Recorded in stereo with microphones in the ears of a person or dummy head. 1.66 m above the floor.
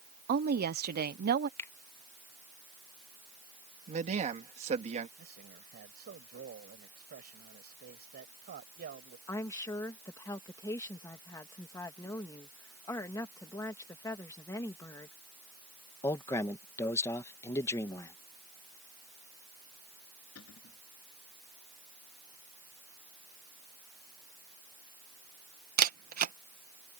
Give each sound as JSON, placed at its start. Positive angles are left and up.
{"t": 0.3, "sound": "a woman speaking", "side_deg": -55}
{"t": 1.6, "sound": "a finger snap", "side_deg": 20}
{"t": 3.9, "sound": "a man speaking", "side_deg": -35}
{"t": 5.2, "sound": "a man speaking", "side_deg": -55}
{"t": 9.3, "sound": "a woman speaking", "side_deg": 15}
{"t": 16.0, "sound": "a man speaking", "side_deg": 25}
{"t": 20.4, "sound": "a cupboard door", "side_deg": 85}
{"t": 25.8, "sound": "a camera shutter", "side_deg": -55}